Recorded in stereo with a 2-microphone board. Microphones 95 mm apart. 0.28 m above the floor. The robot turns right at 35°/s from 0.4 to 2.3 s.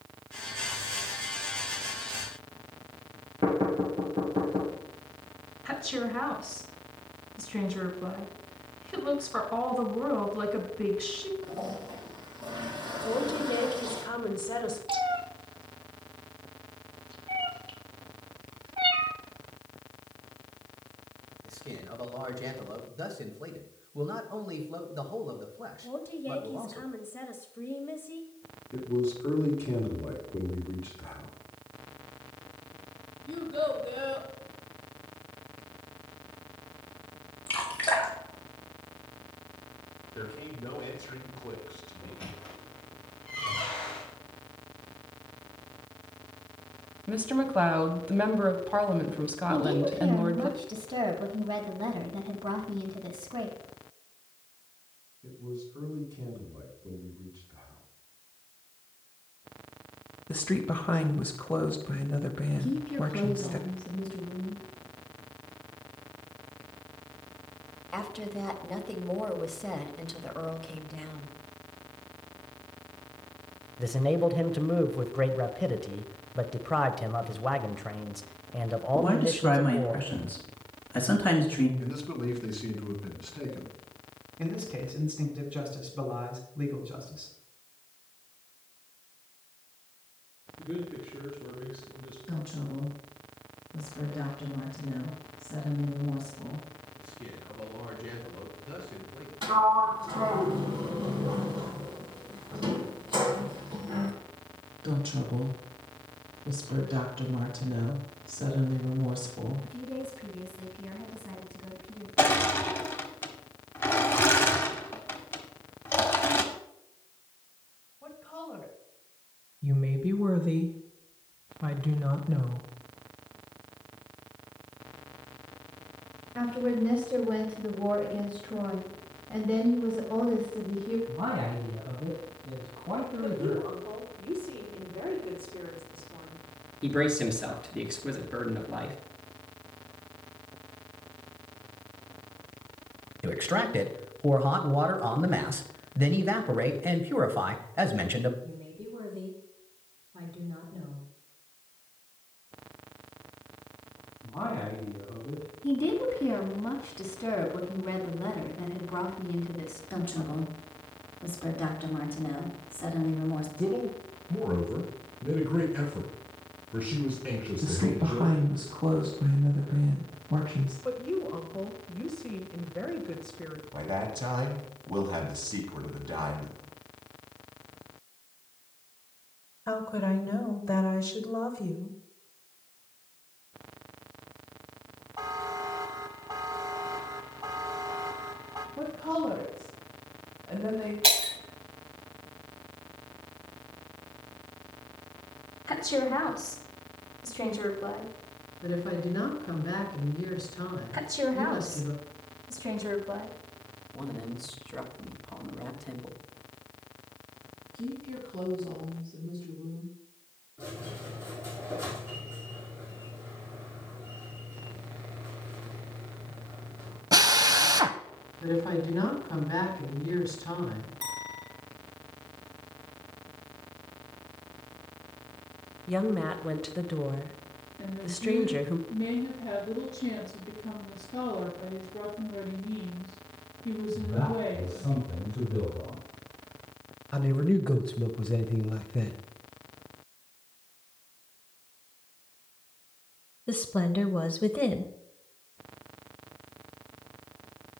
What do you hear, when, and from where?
3.4 s knocking: 65° right (ahead or behind), 3 m
5.7 s a woman speaking: 15° right (ahead or behind), 2.5 m
11.4 s a toilet flushing: 50° right (ahead or behind), 4 m
13.0 s a woman speaking: 40° left (ahead or behind), 1.2 m
14.9 s a cat meowing: 60° right (ahead or behind), 0.6 m
21.4 s a man speaking: 40° right (ahead or behind), 1.7 m
25.8 s a woman speaking: 20° left (ahead or behind), 1.4 m
28.7 s a man speaking: 25° left (ahead or behind), 3 m
33.3 s a child speaking: 65° right (ahead or behind), 2.5 m
37.5 s dripping: 20° left (ahead or behind), 4.5 m
40.1 s a man speaking: 35° left (ahead or behind), 3.5 m
42.0 s a squeak: 10° left (ahead or behind), 3 m
47.1 s a woman speaking: 15° right (ahead or behind), 1.3 m
49.5 s a woman speaking: 55° right (ahead or behind), 2 m
55.2 s a man speaking: 50° right (ahead or behind), 3 m
60.3 s a woman speaking: 20° left (ahead or behind), 0.9 m
62.6 s a woman speaking: 10° left (ahead or behind), 3 m
67.9 s a woman speaking: centre (ahead or behind), 1.3 m
73.8 s a man speaking: centre (ahead or behind), 1.0 m
78.9 s a man speaking: 20° left (ahead or behind), 3 m
81.8 s a man speaking: 5° right (ahead or behind), 3 m
84.4 s a man speaking: 15° right (ahead or behind), 3 m
90.6 s a man speaking: 15° right (ahead or behind), 4 m
92.3 s a woman speaking: 10° left (ahead or behind), 3.5 m
97.0 s a man speaking: 15° right (ahead or behind), 4.5 m
99.4 s a sliding door: 55° right (ahead or behind), 2 m
104.8 s a woman speaking: 70° right (ahead or behind), 3.5 m
109.6 s a woman speaking: 20° right (ahead or behind), 4 m
112.2 s crushing: 20° left (ahead or behind), 1.1 m
118.0 s a woman speaking: 5° left (ahead or behind), 1.8 m
119.6 s a woman speaking: 15° right (ahead or behind), 1.2 m
126.3 s a woman speaking: 15° right (ahead or behind), 1.9 m
131.1 s a man speaking: 60° right (ahead or behind), 2.5 m
133.2 s a woman speaking: 70° right (ahead or behind), 6 m
136.8 s a man speaking: 10° right (ahead or behind), 3.5 m
143.2 s a man speaking: 25° right (ahead or behind), 1.3 m
148.4 s a woman speaking: 65° right (ahead or behind), 5 m
154.2 s a man speaking: 20° left (ahead or behind), 3 m
155.6 s a woman speaking: 30° left (ahead or behind), 2.5 m
159.9 s a woman speaking: 20° left (ahead or behind), 3.5 m
163.6 s a man speaking: 15° right (ahead or behind), 2.5 m
167.6 s a woman speaking: 55° right (ahead or behind), 1.5 m
170.8 s a woman speaking: 5° left (ahead or behind), 1.3 m
173.7 s a man speaking: 55° right (ahead or behind), 2.5 m
179.7 s a woman speaking: 30° left (ahead or behind), 1.3 m
185.2 s a buzzer: 40° right (ahead or behind), 0.8 m
188.8 s a woman speaking: 35° right (ahead or behind), 2.5 m
191.0 s breaking glass: 80° right, 4 m
195.7 s a woman speaking: 40° left (ahead or behind), 1.4 m
198.6 s a woman speaking: 40° left (ahead or behind), 4 m
200.9 s a woman speaking: 40° right (ahead or behind), 2.5 m
203.9 s a man speaking: centre (ahead or behind), 1.6 m
207.7 s a woman speaking: 60° right (ahead or behind), 5 m
210.6 s a squeak: 30° right (ahead or behind), 3 m
217.1 s a drill: 40° right (ahead or behind), 0.5 m
218.4 s a woman speaking: 35° left (ahead or behind), 4 m
221.0 s a clink: 45° right (ahead or behind), 4.5 m
225.9 s a woman speaking: centre (ahead or behind), 1.0 m
227.8 s a woman speaking: 40° left (ahead or behind), 5.5 m
233.9 s a man speaking: 30° left (ahead or behind), 5.5 m
237.1 s a man speaking: 10° left (ahead or behind), 0.9 m
243.5 s a woman speaking: 15° left (ahead or behind), 0.9 m